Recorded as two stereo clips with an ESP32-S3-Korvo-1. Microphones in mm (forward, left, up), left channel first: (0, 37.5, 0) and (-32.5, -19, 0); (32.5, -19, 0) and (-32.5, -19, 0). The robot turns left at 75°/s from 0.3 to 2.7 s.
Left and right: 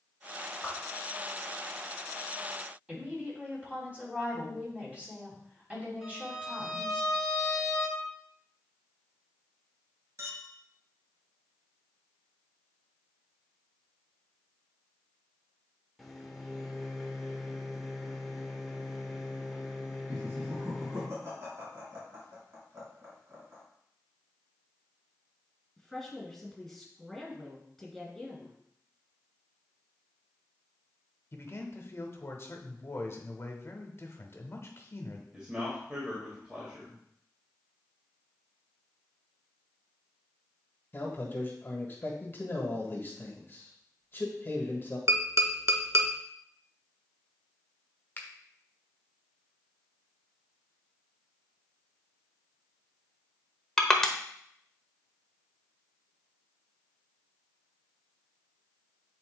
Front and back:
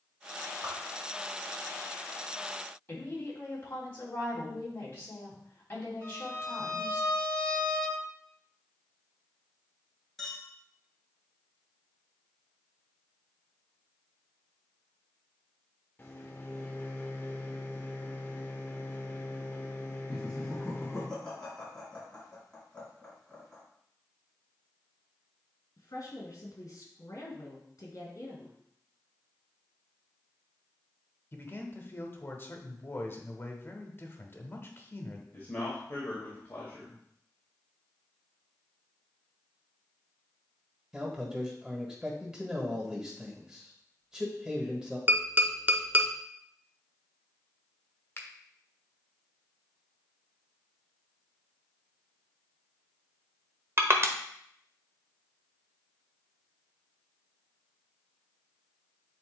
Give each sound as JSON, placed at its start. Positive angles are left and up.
{"t": 0.6, "sound": "a whoosh", "azimuth_deg": 105, "distance_m": 3.5}
{"t": 2.9, "sound": "a woman speaking", "azimuth_deg": -55, "distance_m": 3.5}
{"t": 6.0, "sound": "a violin", "azimuth_deg": 155, "distance_m": 1.6}
{"t": 10.2, "sound": "a clink", "azimuth_deg": -85, "distance_m": 1.9}
{"t": 16.0, "sound": "a microwave", "azimuth_deg": -35, "distance_m": 1.0}
{"t": 20.1, "sound": "laughter", "azimuth_deg": -80, "distance_m": 4.0}
{"t": 25.8, "sound": "a woman speaking", "azimuth_deg": -30, "distance_m": 3.5}
{"t": 31.3, "sound": "a man speaking", "azimuth_deg": 35, "distance_m": 1.1}
{"t": 35.3, "sound": "a man speaking", "azimuth_deg": -50, "distance_m": 1.7}
{"t": 40.9, "sound": "a man speaking", "azimuth_deg": 100, "distance_m": 1.5}
{"t": 45.1, "sound": "tapping", "azimuth_deg": -135, "distance_m": 0.7}
{"t": 48.2, "sound": "a finger snap", "azimuth_deg": 25, "distance_m": 1.0}
{"t": 53.8, "sound": "crushing", "azimuth_deg": 140, "distance_m": 0.8}